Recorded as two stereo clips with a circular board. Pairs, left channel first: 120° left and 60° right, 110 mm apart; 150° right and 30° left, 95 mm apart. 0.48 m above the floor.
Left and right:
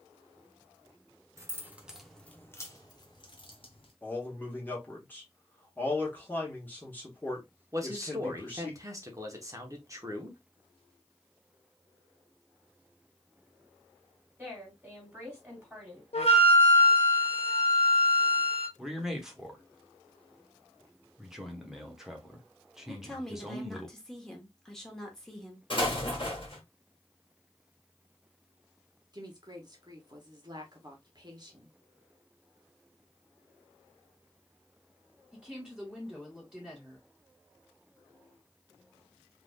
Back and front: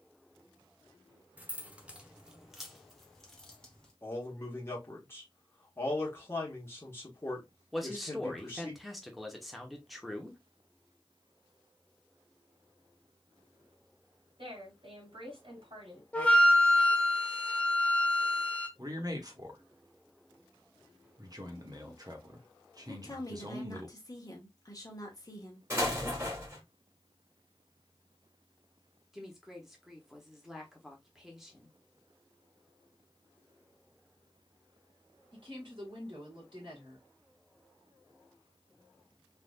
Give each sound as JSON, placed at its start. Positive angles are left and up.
{"t": 1.4, "sound": "keys jangling", "azimuth_deg": -30, "distance_m": 0.7}
{"t": 4.0, "sound": "a man speaking", "azimuth_deg": 175, "distance_m": 1.2}
{"t": 7.7, "sound": "a man speaking", "azimuth_deg": -60, "distance_m": 0.9}
{"t": 14.4, "sound": "a woman speaking", "azimuth_deg": 20, "distance_m": 1.9}
{"t": 16.1, "sound": "a flute", "azimuth_deg": 135, "distance_m": 0.8}
{"t": 18.8, "sound": "a man speaking", "azimuth_deg": 25, "distance_m": 0.9}
{"t": 22.9, "sound": "a woman speaking", "azimuth_deg": -160, "distance_m": 1.1}
{"t": 25.7, "sound": "an explosion", "azimuth_deg": 85, "distance_m": 1.6}
{"t": 29.1, "sound": "a woman speaking", "azimuth_deg": -55, "distance_m": 1.1}
{"t": 35.3, "sound": "a woman speaking", "azimuth_deg": 15, "distance_m": 2.0}